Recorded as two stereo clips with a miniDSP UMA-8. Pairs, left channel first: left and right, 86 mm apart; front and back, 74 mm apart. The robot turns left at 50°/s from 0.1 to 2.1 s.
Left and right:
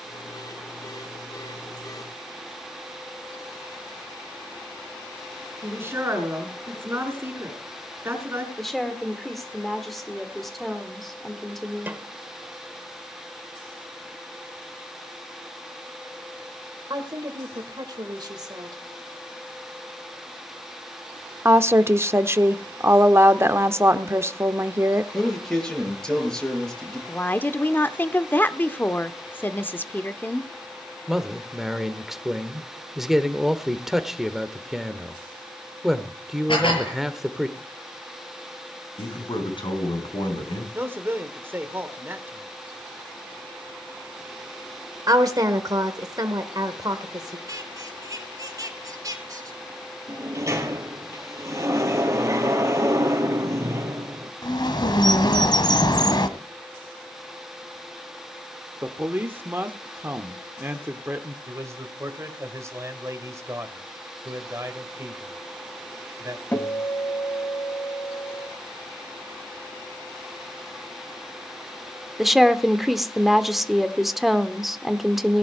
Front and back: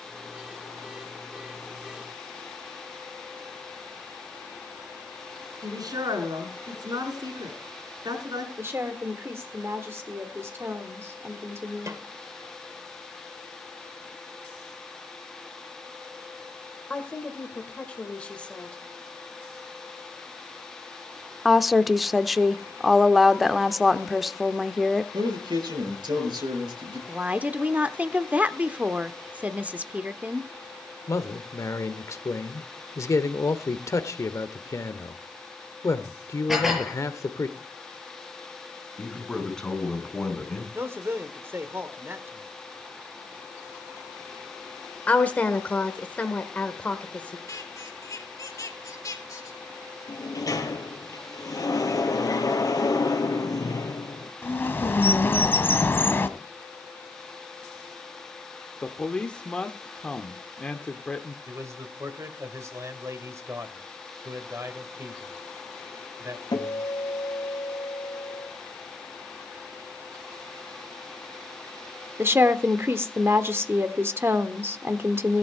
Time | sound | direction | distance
5.6 | a woman speaking | 155° right | 5 m
8.6 | a woman speaking | 175° left | 1.4 m
11.9 | a snare drum | 155° right | 1.5 m
16.9 | a woman speaking | 70° right | 1.7 m
21.4 | a woman speaking | 95° right | 0.8 m
25.1 | a man speaking | 170° left | 7 m
27.1 | a woman speaking | 130° left | 0.8 m
31.1 | a man speaking | 5° right | 1.3 m
36.5 | dishes clattering | 95° left | 6.5 m
39.0 | a man speaking | 80° left | 5 m
40.7 | a man speaking | 140° right | 1.6 m
45.1 | a woman speaking | 65° right | 1.3 m
47.5 | a squeak | 45° right | 2.0 m
50.1 | a sliding door | 40° right | 2 m
54.4 | a bird | 60° left | 1.4 m
58.8 | a man speaking | 60° right | 1.0 m
61.5 | a man speaking | 140° right | 1.8 m
66.5 | a guitar | 20° left | 2.5 m
72.2 | a woman speaking | 175° right | 0.9 m